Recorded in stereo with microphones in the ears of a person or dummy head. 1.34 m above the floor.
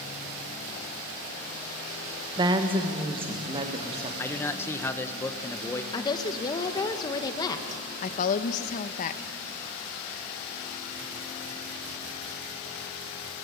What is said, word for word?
Fans of music led the procession. I do not see how this book can avoid... Are those his real eyebrows, or were they black? I followed Missus Helen back.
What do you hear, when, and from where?
2.4 s a woman speaking: 25° right (ahead or behind), 1.6 m; by 4.1 s 30° right (ahead or behind), 3 m
4.2 s a man speaking: 15° left (ahead or behind), 1.1 m
5.9 s a woman speaking: 25° left (ahead or behind), 1.5 m
8.0 s a woman speaking: 45° left (ahead or behind), 1.0 m